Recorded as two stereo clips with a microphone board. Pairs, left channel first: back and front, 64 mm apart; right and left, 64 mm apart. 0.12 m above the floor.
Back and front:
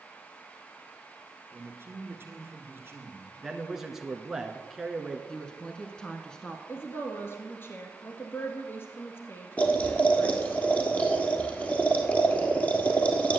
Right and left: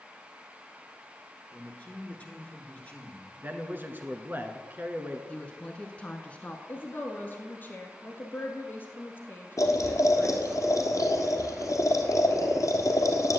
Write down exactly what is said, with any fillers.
When the king returned from his journey, then the wizards who were bled carried away the king with plenty of time to stop. Isabel rose from her chair, like a bird released from its cage, and took a branch.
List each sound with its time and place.
1.5 s a man speaking: 30° right, 1.9 m
3.4 s a man speaking: 80° left, 1.2 m
5.3 s a woman speaking: 125° right, 1.1 m
6.7 s a woman speaking: 140° right, 1.6 m
9.6 s boiling: 120° right, 1.4 m